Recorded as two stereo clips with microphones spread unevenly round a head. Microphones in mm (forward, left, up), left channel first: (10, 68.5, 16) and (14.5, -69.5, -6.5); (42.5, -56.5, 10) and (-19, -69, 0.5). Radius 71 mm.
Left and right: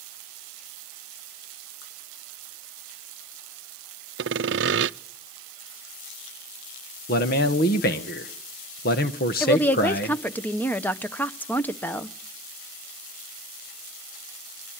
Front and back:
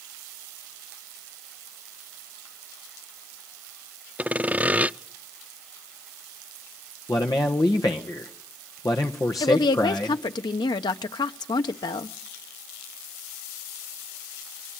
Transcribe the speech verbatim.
Let a man leave anger. Let him forsake pride. It will be a pride. Great comfort to be near Doctor Crofts, won't it, Belle?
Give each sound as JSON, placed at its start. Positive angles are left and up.
{"t": 4.2, "sound": "sawing", "azimuth_deg": -100, "distance_m": 0.6}
{"t": 7.1, "sound": "a man speaking", "azimuth_deg": 75, "distance_m": 1.4}
{"t": 9.4, "sound": "a woman speaking", "azimuth_deg": 15, "distance_m": 1.1}